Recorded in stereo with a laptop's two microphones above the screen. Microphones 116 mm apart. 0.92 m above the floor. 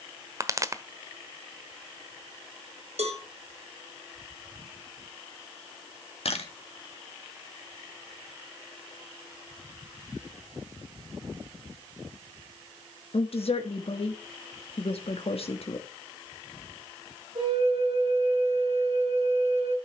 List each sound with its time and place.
0.4 s a pop: 30° right (ahead or behind), 1.0 m
3.0 s a cowbell: 85° right, 2.5 m
6.2 s a camera shutter: 65° left (ahead or behind), 1.9 m
13.1 s a woman speaking: 60° left (ahead or behind), 1.4 m
17.4 s a flute: 65° right (ahead or behind), 8 m